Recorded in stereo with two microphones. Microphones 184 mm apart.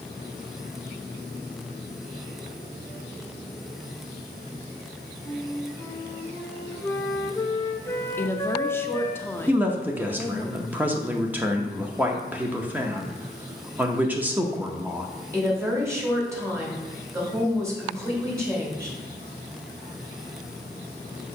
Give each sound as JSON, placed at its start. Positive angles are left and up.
{"t": 5.2, "sound": "a flute", "side_deg": 15, "distance_m": 0.7}
{"t": 8.2, "sound": "a woman speaking", "side_deg": 15, "distance_m": 0.6}
{"t": 9.5, "sound": "a man speaking", "side_deg": -10, "distance_m": 0.7}
{"t": 15.3, "sound": "a woman speaking", "side_deg": -15, "distance_m": 2.0}